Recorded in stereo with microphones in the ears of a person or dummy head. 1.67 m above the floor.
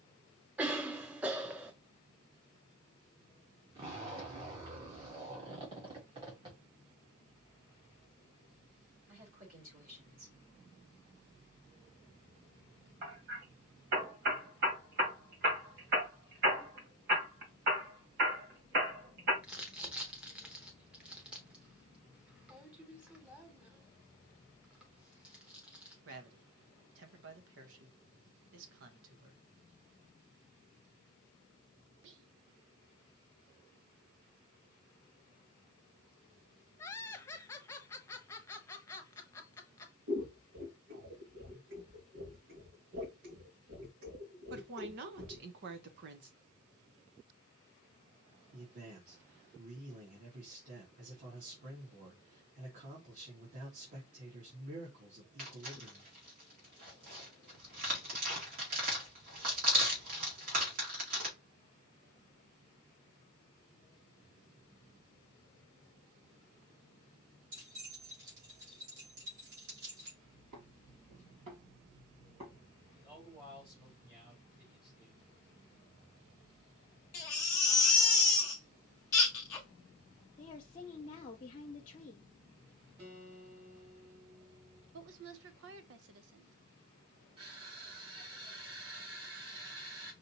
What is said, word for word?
I have quick intuitions. Why would you be so loud now? Gravity, tempered by the parachute, is kind to her. But why not? Inquired the prince. He advanced, reeling at every step as if on a springboard, and accomplishing without spectators miracles of equilibrium. All the while smoking out piteously. They are singing now behind the tree. What was most required by citizens?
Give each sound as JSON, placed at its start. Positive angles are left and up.
{"t": 0.6, "sound": "a cough", "side_deg": -5, "distance_m": 0.7}
{"t": 3.8, "sound": "a zipper", "side_deg": -30, "distance_m": 1.4}
{"t": 9.1, "sound": "a woman speaking", "side_deg": -50, "distance_m": 3.0}
{"t": 13.0, "sound": "hammering", "side_deg": -45, "distance_m": 2.0}
{"t": 19.4, "sound": "crumpling", "side_deg": -10, "distance_m": 0.9}
{"t": 26.1, "sound": "a man speaking", "side_deg": -70, "distance_m": 1.1}
{"t": 32.0, "sound": "whispering", "side_deg": -65, "distance_m": 0.8}
{"t": 36.8, "sound": "laughter", "side_deg": 20, "distance_m": 0.8}
{"t": 40.1, "sound": "scissors", "side_deg": -55, "distance_m": 1.4}
{"t": 44.5, "sound": "a woman speaking", "side_deg": -50, "distance_m": 0.8}
{"t": 48.5, "sound": "a man speaking", "side_deg": -45, "distance_m": 1.7}
{"t": 55.4, "sound": "tearing paper", "side_deg": -50, "distance_m": 2.5}
{"t": 67.5, "sound": "keys jangling", "side_deg": -65, "distance_m": 3.5}
{"t": 70.2, "sound": "footsteps", "side_deg": -50, "distance_m": 2.5}
{"t": 72.9, "sound": "a man speaking", "side_deg": -65, "distance_m": 4.0}
{"t": 77.1, "sound": "a baby crying", "side_deg": 15, "distance_m": 0.6}
{"t": 80.4, "sound": "a woman speaking", "side_deg": 20, "distance_m": 0.5}
{"t": 83.0, "sound": "a guitar", "side_deg": -25, "distance_m": 1.9}
{"t": 84.9, "sound": "a woman speaking", "side_deg": -70, "distance_m": 0.7}
{"t": 87.4, "sound": "crushing", "side_deg": -30, "distance_m": 4.0}